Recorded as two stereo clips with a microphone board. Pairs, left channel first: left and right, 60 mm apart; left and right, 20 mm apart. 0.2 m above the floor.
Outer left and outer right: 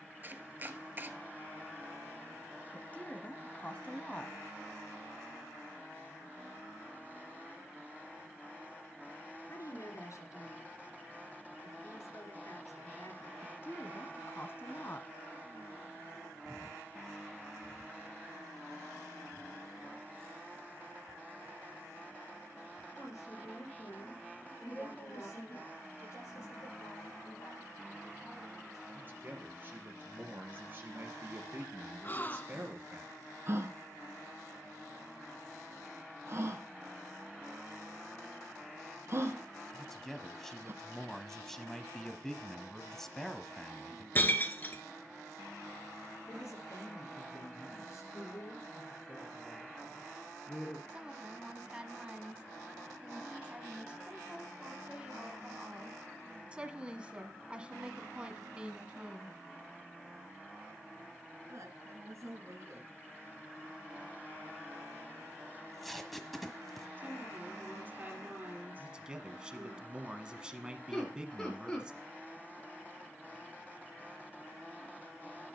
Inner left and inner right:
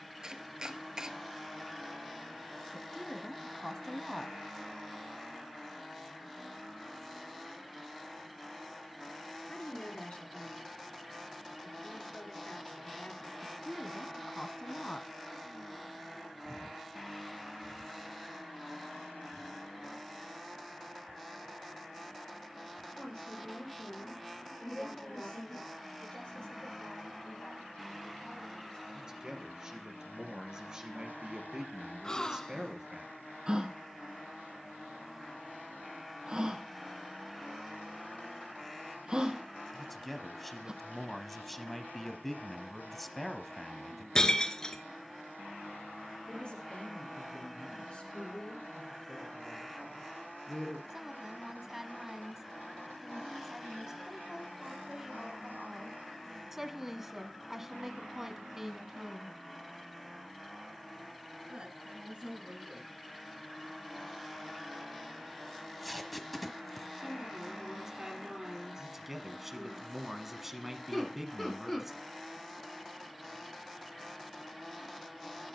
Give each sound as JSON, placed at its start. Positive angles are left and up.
{"t": 0.2, "sound": "chopping", "side_deg": -35, "distance_m": 0.7}
{"t": 2.7, "sound": "a woman speaking", "side_deg": 25, "distance_m": 1.5}
{"t": 9.5, "sound": "a woman speaking", "side_deg": 65, "distance_m": 3.0}
{"t": 13.4, "sound": "a woman speaking", "side_deg": 40, "distance_m": 1.3}
{"t": 16.4, "sound": "breathing", "side_deg": -5, "distance_m": 0.6}
{"t": 22.9, "sound": "a woman speaking", "side_deg": 65, "distance_m": 5.5}
{"t": 24.6, "sound": "a woman speaking", "side_deg": 55, "distance_m": 7.5}
{"t": 28.9, "sound": "a man speaking", "side_deg": -35, "distance_m": 2.5}
{"t": 32.0, "sound": "a gasp", "side_deg": 35, "distance_m": 0.7}
{"t": 33.5, "sound": "a gasp", "side_deg": -50, "distance_m": 1.5}
{"t": 39.7, "sound": "a man speaking", "side_deg": 5, "distance_m": 1.0}
{"t": 44.1, "sound": "breaking glass", "side_deg": 30, "distance_m": 1.2}
{"t": 46.3, "sound": "a woman speaking", "side_deg": 55, "distance_m": 4.5}
{"t": 50.9, "sound": "a woman speaking", "side_deg": -15, "distance_m": 1.3}
{"t": 56.5, "sound": "a woman speaking", "side_deg": -20, "distance_m": 1.4}
{"t": 61.5, "sound": "a woman speaking", "side_deg": -55, "distance_m": 3.0}
{"t": 65.5, "sound": "tape being pulled", "side_deg": 0, "distance_m": 1.3}
{"t": 67.0, "sound": "a woman speaking", "side_deg": -25, "distance_m": 2.5}
{"t": 68.8, "sound": "a man speaking", "side_deg": -15, "distance_m": 1.4}
{"t": 70.9, "sound": "laughter", "side_deg": 10, "distance_m": 4.0}